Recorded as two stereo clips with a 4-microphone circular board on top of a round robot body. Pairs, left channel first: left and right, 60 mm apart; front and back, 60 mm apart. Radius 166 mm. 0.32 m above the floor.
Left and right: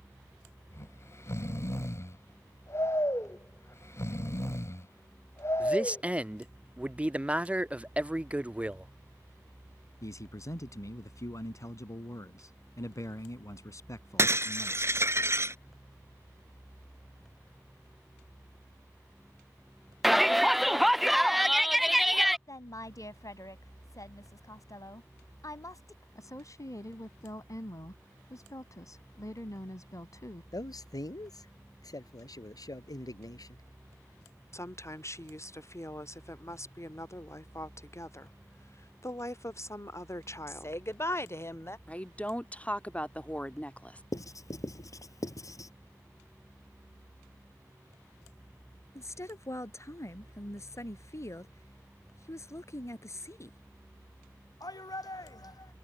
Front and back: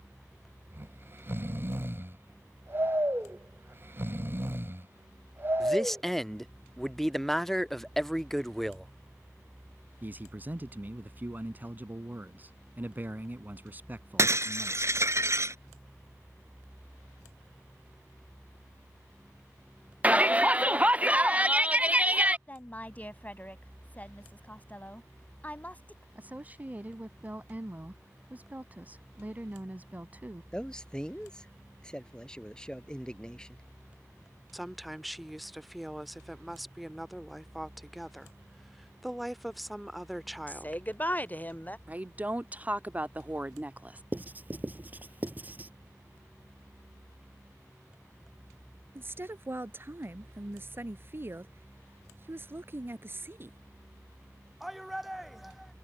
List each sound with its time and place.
0.7 s snoring: 130° left
5.6 s a man speaking: 75° right
10.0 s a man speaking: 120° left
14.2 s breaking glass: 135° right
20.0 s a shout: 175° right
22.5 s a woman speaking: 65° left
26.1 s a woman speaking: 120° left
30.5 s a man speaking: 80° left
34.5 s a woman speaking: 90° left
40.5 s a woman speaking: 60° left
41.9 s a woman speaking: 140° left
44.1 s writing: 120° left
49.0 s a woman speaking: 130° left
54.6 s a shout: 95° left